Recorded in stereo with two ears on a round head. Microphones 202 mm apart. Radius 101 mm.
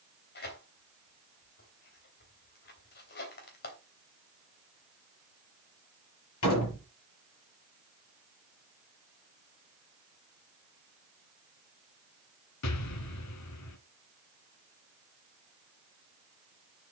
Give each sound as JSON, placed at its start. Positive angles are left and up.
{"t": 0.3, "sound": "tearing paper", "side_deg": 45, "distance_m": 3.0}
{"t": 6.4, "sound": "a door slam", "side_deg": 65, "distance_m": 6.5}
{"t": 12.6, "sound": "an explosion", "side_deg": 85, "distance_m": 1.7}